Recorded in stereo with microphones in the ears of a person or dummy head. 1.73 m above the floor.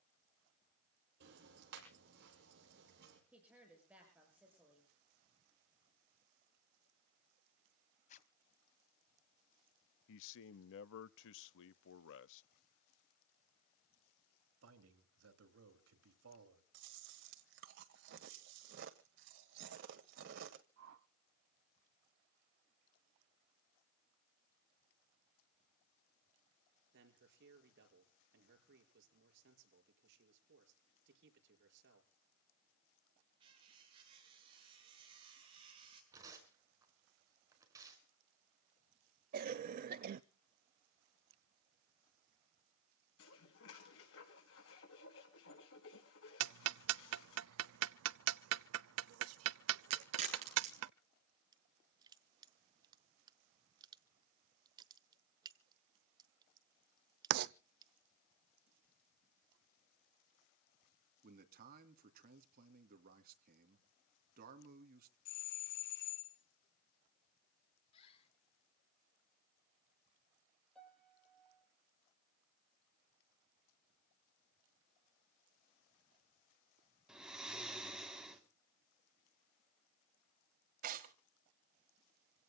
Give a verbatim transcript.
He turned his back on Sicily. He seemed never to sleep or rest. Finding that the road could be followed, then her fear redoubled, and her grief was the more sensible because she was forced to keep it to herself. When the time for transplanting the rice came, Dharmu used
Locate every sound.
1.2 s ticking: 60° right (ahead or behind), 7.5 m
3.3 s a woman speaking: centre (ahead or behind), 7 m
8.1 s a zipper: 50° left (ahead or behind), 1.3 m
10.1 s a man speaking: 75° left (ahead or behind), 0.7 m
14.6 s a man speaking: 85° right, 3.5 m
16.7 s chewing: 60° right (ahead or behind), 1.3 m
20.8 s a whoosh: 70° right (ahead or behind), 1.0 m
26.9 s a man speaking: 60° right (ahead or behind), 5.5 m
33.4 s cutlery clinking: 25° right (ahead or behind), 8.5 m
36.1 s tearing paper: 15° right (ahead or behind), 5 m
39.3 s a cough: 50° right (ahead or behind), 0.6 m
43.2 s dishes clattering: 70° left (ahead or behind), 4.5 m
46.4 s ticking: 80° right, 0.6 m
49.9 s a crack: 35° right (ahead or behind), 8.5 m
51.5 s crushing: 20° right (ahead or behind), 1.0 m
57.3 s writing: 55° right (ahead or behind), 0.6 m
61.2 s a man speaking: 50° right (ahead or behind), 3 m
65.2 s a doorbell: 60° left (ahead or behind), 2 m
67.9 s a bird: 35° left (ahead or behind), 4 m
70.8 s a piano: 10° left (ahead or behind), 8 m
77.1 s snoring: centre (ahead or behind), 3 m
80.8 s tearing paper: 50° right (ahead or behind), 2.5 m